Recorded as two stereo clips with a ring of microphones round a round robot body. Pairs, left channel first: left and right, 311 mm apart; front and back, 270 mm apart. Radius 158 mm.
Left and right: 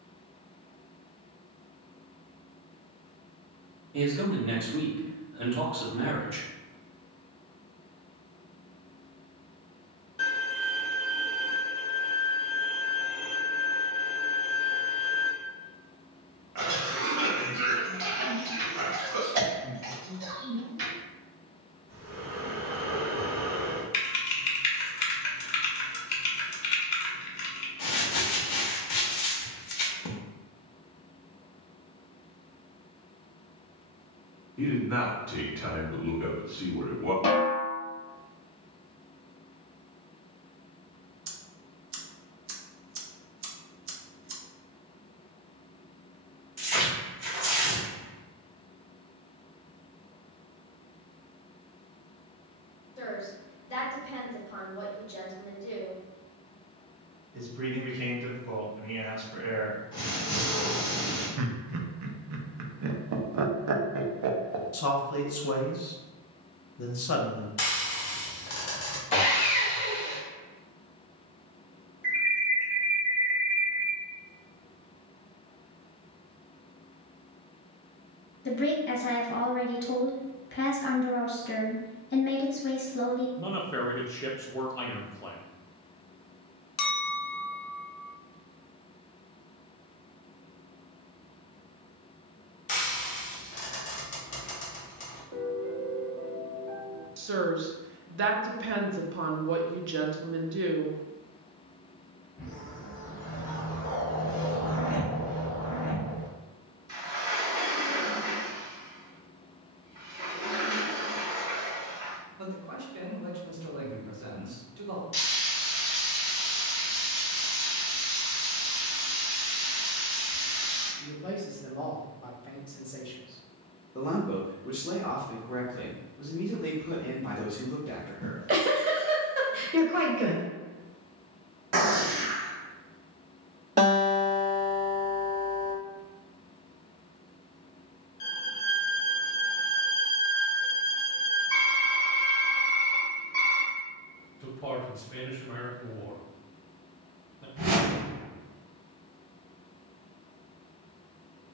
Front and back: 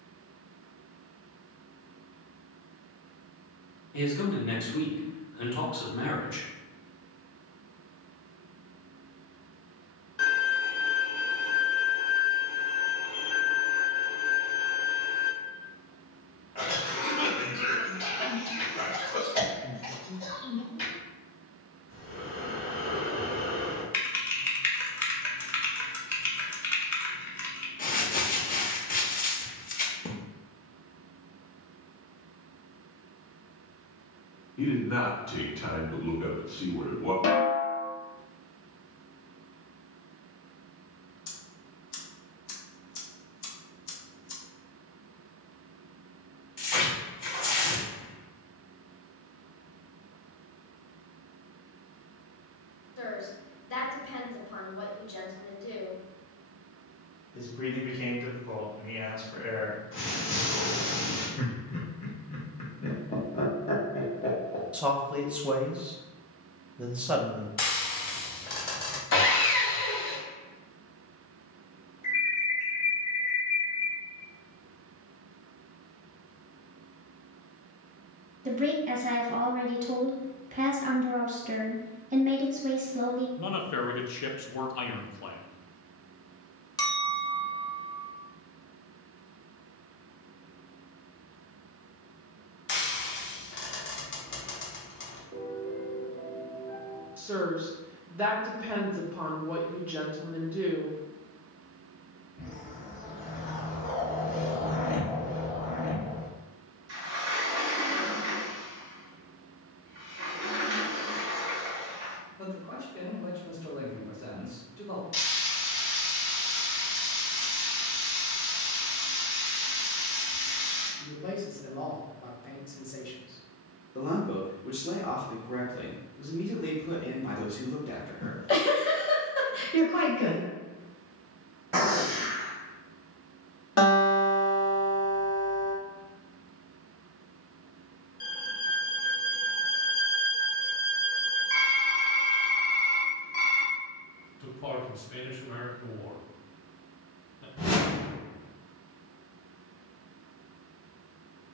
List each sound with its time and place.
3.9 s a man speaking: 20° right, 1.2 m
10.2 s a violin: 20° left, 0.5 m
16.6 s a cough: 70° right, 1.5 m
21.9 s breathing: 55° right, 1.5 m
23.9 s typing on a keyboard: 85° left, 0.9 m
27.8 s crumpling: 60° left, 0.7 m
34.6 s a man speaking: 10° right, 1.9 m
37.2 s a snare drum: 25° left, 1.0 m
41.3 s ticking: 35° right, 0.6 m
46.6 s tearing paper: 20° right, 2.0 m
53.0 s a woman speaking: 25° left, 1.1 m
57.3 s a man speaking: 20° right, 1.9 m
59.9 s an explosion: 20° left, 1.1 m
61.4 s laughter: 65° right, 0.6 m
64.7 s a man speaking: 95° left, 0.7 m
67.6 s frying: 50° left, 0.9 m
69.1 s sawing: 25° left, 0.6 m
72.0 s an alarm: 15° right, 1.4 m
78.5 s a woman speaking: 130° left, 0.8 m
83.4 s a man speaking: 10° left, 0.6 m
86.8 s a clink: 80° left, 0.6 m
92.7 s frying: 30° left, 0.8 m
95.3 s a piano: 120° right, 0.5 m
97.2 s a woman speaking: 100° right, 0.5 m
102.4 s a whoosh: 40° left, 0.5 m
106.9 s a sliding door: 160° right, 0.6 m
112.4 s a man speaking: 75° right, 1.0 m
115.1 s frying: 20° left, 1.2 m
121.0 s a man speaking: 25° left, 0.9 m
124.0 s a man speaking: 35° left, 0.8 m
128.2 s a giggle: 55° right, 0.7 m
131.7 s a gunshot: 100° right, 1.0 m
133.8 s a guitar: 30° right, 1.3 m
138.2 s a violin: 60° left, 0.9 m
141.5 s typing on a keyboard: 15° right, 1.7 m
144.4 s a man speaking: 10° left, 1.3 m
147.6 s a whoosh: 70° right, 1.9 m